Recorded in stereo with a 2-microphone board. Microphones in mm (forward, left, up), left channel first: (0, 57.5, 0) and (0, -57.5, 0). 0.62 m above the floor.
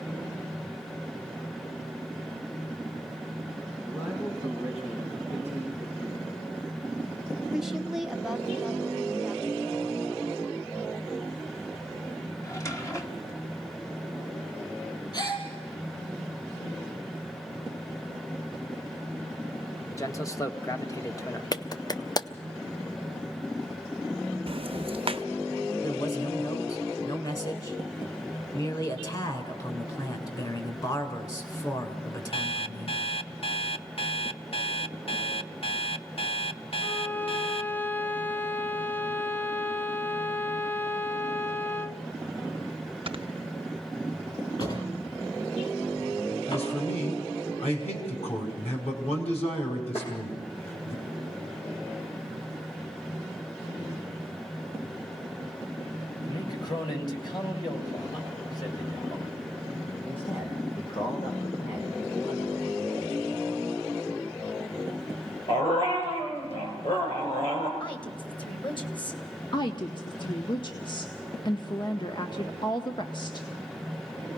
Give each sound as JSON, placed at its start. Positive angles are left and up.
{"t": 3.9, "sound": "a man speaking", "side_deg": 70, "distance_m": 5.0}
{"t": 7.5, "sound": "a woman speaking", "side_deg": -5, "distance_m": 1.3}
{"t": 12.4, "sound": "a drawer", "side_deg": 30, "distance_m": 1.8}
{"t": 15.1, "sound": "a gasp", "side_deg": 40, "distance_m": 4.5}
{"t": 19.9, "sound": "a man speaking", "side_deg": 30, "distance_m": 1.2}
{"t": 21.5, "sound": "a clap", "side_deg": 35, "distance_m": 0.6}
{"t": 24.5, "sound": "ticking", "side_deg": -55, "distance_m": 0.8}
{"t": 25.8, "sound": "a man speaking", "side_deg": 40, "distance_m": 3.0}
{"t": 32.3, "sound": "an alarm clock", "side_deg": 55, "distance_m": 0.7}
{"t": 36.8, "sound": "a violin", "side_deg": 15, "distance_m": 0.5}
{"t": 43.1, "sound": "snoring", "side_deg": -50, "distance_m": 0.6}
{"t": 44.6, "sound": "a drawer", "side_deg": 45, "distance_m": 4.0}
{"t": 46.5, "sound": "a man speaking", "side_deg": 65, "distance_m": 5.0}
{"t": 50.0, "sound": "tapping", "side_deg": 75, "distance_m": 9.0}
{"t": 56.2, "sound": "a man speaking", "side_deg": 40, "distance_m": 3.0}
{"t": 60.0, "sound": "a man speaking", "side_deg": 50, "distance_m": 3.0}
{"t": 65.5, "sound": "a dog barking", "side_deg": 60, "distance_m": 5.0}
{"t": 67.8, "sound": "a woman speaking", "side_deg": 45, "distance_m": 2.5}
{"t": 69.5, "sound": "a woman speaking", "side_deg": 45, "distance_m": 0.9}